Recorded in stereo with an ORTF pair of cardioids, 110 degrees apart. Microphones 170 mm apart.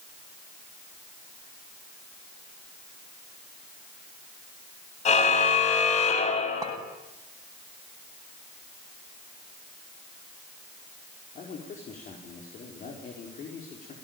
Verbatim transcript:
I think Christmas shopping is good. Without having previously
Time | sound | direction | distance
5.0 | a car horn | 45° left | 6 m
6.6 | a clink | 20° right | 5 m
11.3 | a man speaking | 50° left | 5 m